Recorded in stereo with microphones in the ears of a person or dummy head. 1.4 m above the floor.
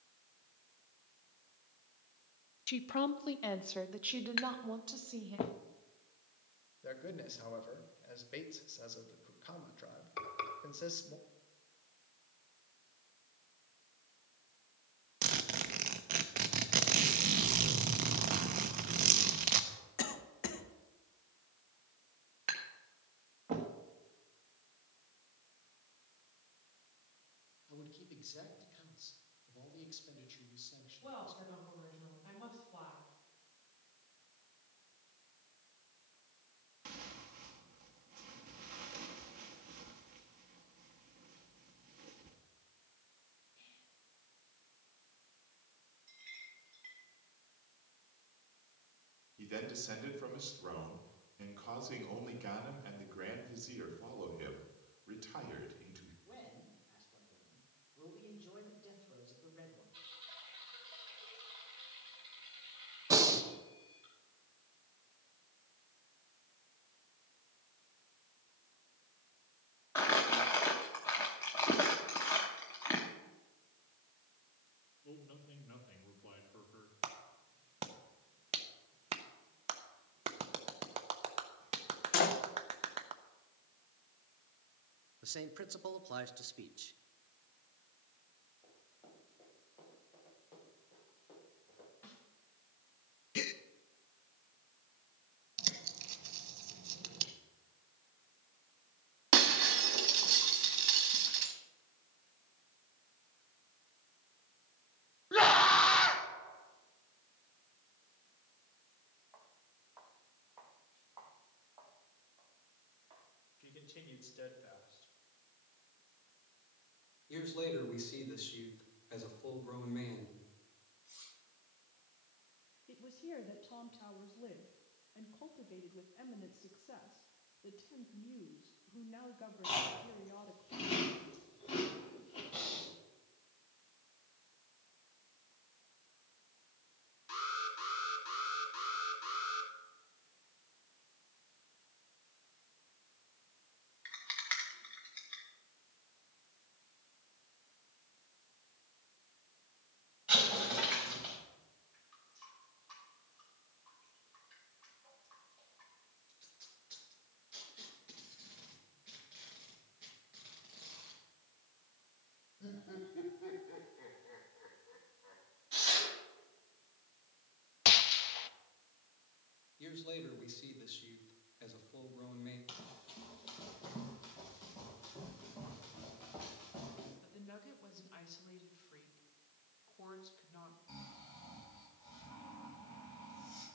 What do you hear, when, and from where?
2.7 s a woman speaking: 50° left (ahead or behind), 0.6 m; by 5.4 s 30° right (ahead or behind), 1.4 m
4.4 s tapping: 30° left (ahead or behind), 0.5 m
6.8 s a man speaking: 40° left (ahead or behind), 1.5 m
10.2 s frying: 60° left (ahead or behind), 2 m
15.2 s a zipper: 40° right (ahead or behind), 0.7 m
20.0 s a cough: 65° left (ahead or behind), 1.5 m
22.5 s tapping: 35° right (ahead or behind), 1.6 m
27.7 s a man speaking: 70° left (ahead or behind), 2.5 m
31.0 s a woman speaking: 35° left (ahead or behind), 7 m
36.9 s tearing paper: 40° right (ahead or behind), 1.1 m
43.6 s whispering: 55° left (ahead or behind), 1.7 m
46.1 s a clink: 45° right (ahead or behind), 4.5 m
49.4 s a man speaking: 55° right (ahead or behind), 2.5 m
56.2 s a man speaking: 5° left (ahead or behind), 4.5 m
59.9 s typing on a keyboard: 25° right (ahead or behind), 5 m
63.1 s breathing: 15° right (ahead or behind), 0.7 m
70.0 s crumpling: 10° left (ahead or behind), 1.0 m
75.0 s a man speaking: 80° left, 3 m
77.0 s a clap: 30° right (ahead or behind), 0.7 m
82.1 s a door slam: 45° left (ahead or behind), 0.9 m
85.2 s a man speaking: 70° right (ahead or behind), 0.7 m
88.6 s running footsteps: 15° left (ahead or behind), 7 m; by 91.9 s 30° left (ahead or behind), 10 m
92.0 s a snare drum: 10° left (ahead or behind), 1.7 m
93.3 s a gasp: 55° left (ahead or behind), 0.6 m
95.6 s a bird: 80° right, 1.1 m
99.3 s breaking glass: 65° right (ahead or behind), 1.4 m
105.3 s a scream: 5° left (ahead or behind), 1.0 m
109.3 s footsteps: centre (ahead or behind), 2.5 m; by 113.2 s 30° right (ahead or behind), 5 m
113.6 s a man speaking: 45° left (ahead or behind), 2.5 m
117.3 s a man speaking: 70° left (ahead or behind), 3.5 m
121.0 s cutlery clinking: 15° left (ahead or behind), 6 m
122.9 s a woman speaking: 40° left (ahead or behind), 0.8 m
129.6 s chewing: 30° left (ahead or behind), 2.5 m
132.5 s breathing: 5° left (ahead or behind), 2 m
137.3 s an alarm: 85° left, 2.5 m
144.1 s a rattle: 10° left (ahead or behind), 1.6 m
150.3 s an explosion: 5° right (ahead or behind), 5 m
151.9 s a running tap: centre (ahead or behind), 5 m
156.3 s tape being pulled: 5° right (ahead or behind), 5.5 m
162.6 s laughter: 80° left, 2 m
165.7 s tearing paper: 25° right (ahead or behind), 4.5 m
167.8 s a gunshot: 55° left (ahead or behind), 0.5 m
169.8 s a man speaking: 65° left (ahead or behind), 2.5 m
172.7 s running footsteps: 30° left (ahead or behind), 2.5 m; by 177.1 s 5° left (ahead or behind), 5 m
177.2 s a woman speaking: 80° left, 2.5 m
180.9 s snoring: 20° left (ahead or behind), 5 m